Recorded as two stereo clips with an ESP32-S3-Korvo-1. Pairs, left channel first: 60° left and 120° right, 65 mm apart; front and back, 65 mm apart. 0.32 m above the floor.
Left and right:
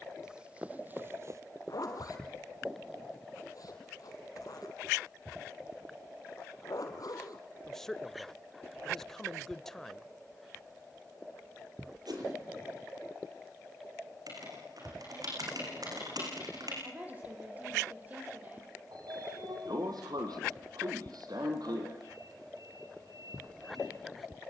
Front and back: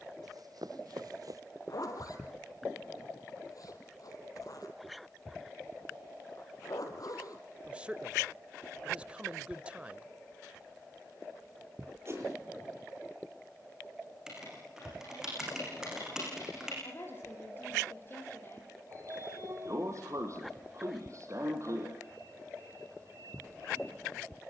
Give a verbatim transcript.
Oh, certainly. It has come in good time. Doors closing. Please stand clear.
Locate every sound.
0.2 s running footsteps: 160° left, 1.0 m; by 1.4 s 160° right, 0.6 m
1.7 s a zipper: 30° left, 3.5 m
7.7 s a man speaking: 135° left, 0.9 m
12.1 s a whoosh: 130° right, 8 m
14.3 s writing: 100° right, 9.5 m
16.8 s a woman speaking: 60° right, 9 m
18.9 s a sliding door: 140° right, 4.5 m